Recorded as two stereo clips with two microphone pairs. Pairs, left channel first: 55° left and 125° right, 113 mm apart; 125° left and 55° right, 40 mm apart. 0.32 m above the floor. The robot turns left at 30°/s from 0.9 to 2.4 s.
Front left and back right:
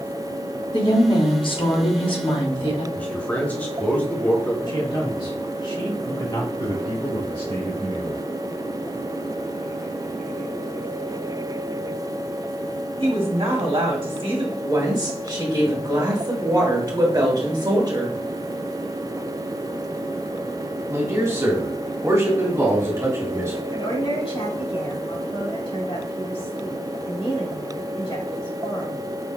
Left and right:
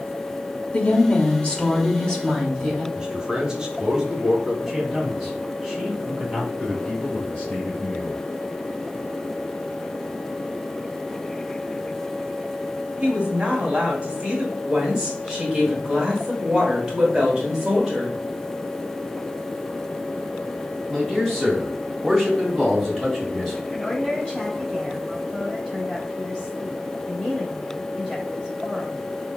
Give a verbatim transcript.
The young man stored in his mind the... Mister Francis closed the book of... She had done this. She who could not for the people of the state of New York. He was not allowed to see them. Once, she gave a glass of water to a Belgian soldier. My dear sir, worship involves a touch of mystery. An ordinary chat began while Clodagh turned out to be asleep and kneeling injected his forearm.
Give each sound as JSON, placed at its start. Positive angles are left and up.
{"t": 0.7, "sound": "a woman speaking", "azimuth_deg": 95, "distance_m": 1.3}
{"t": 3.0, "sound": "a man speaking", "azimuth_deg": -5, "distance_m": 0.9}
{"t": 4.7, "sound": "a man speaking", "azimuth_deg": 40, "distance_m": 2.0}
{"t": 6.6, "sound": "a man speaking", "azimuth_deg": 60, "distance_m": 2.5}
{"t": 13.0, "sound": "a woman speaking", "azimuth_deg": -120, "distance_m": 2.0}
{"t": 14.6, "sound": "a woman speaking", "azimuth_deg": -130, "distance_m": 1.9}
{"t": 20.9, "sound": "a man speaking", "azimuth_deg": -155, "distance_m": 1.6}
{"t": 23.7, "sound": "a woman speaking", "azimuth_deg": 50, "distance_m": 2.5}